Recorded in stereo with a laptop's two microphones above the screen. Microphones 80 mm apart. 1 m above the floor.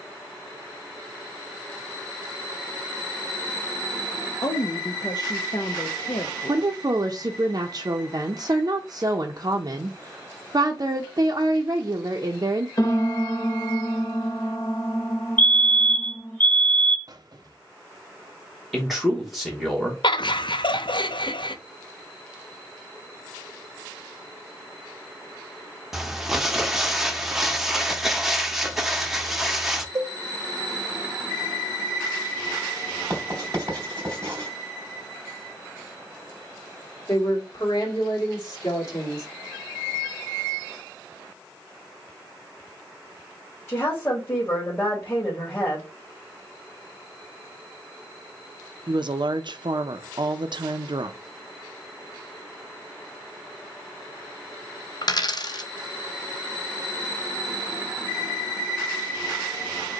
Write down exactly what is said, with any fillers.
Only because she found their character. Wonderful or supernatural events are not so uncommon. Rather, they are irregular in their... In truth, Signor. They were perambulating skeletons. She has some fever and a bad pain in her head. He was a large farmer, all the time drunk.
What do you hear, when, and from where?
4.4 s a woman speaking: 55° left (ahead or behind), 0.5 m
6.5 s a woman speaking: 45° right (ahead or behind), 0.5 m
12.8 s a piano: 40° left (ahead or behind), 0.7 m
15.4 s a fire alarm: 20° left (ahead or behind), 1.1 m
17.1 s a squeak: 50° right (ahead or behind), 0.8 m
18.7 s a man speaking: centre (ahead or behind), 1.0 m
20.0 s laughter: 65° left (ahead or behind), 0.5 m
25.9 s crumpling: 5° right (ahead or behind), 0.7 m
29.9 s a cowbell: 45° right (ahead or behind), 0.6 m
33.1 s writing: 35° right (ahead or behind), 1.9 m
37.1 s a woman speaking: 45° left (ahead or behind), 2 m
43.7 s a woman speaking: 25° left (ahead or behind), 1.9 m
48.9 s a woman speaking: 60° right (ahead or behind), 0.5 m
55.0 s a dropped coin: 50° left (ahead or behind), 0.6 m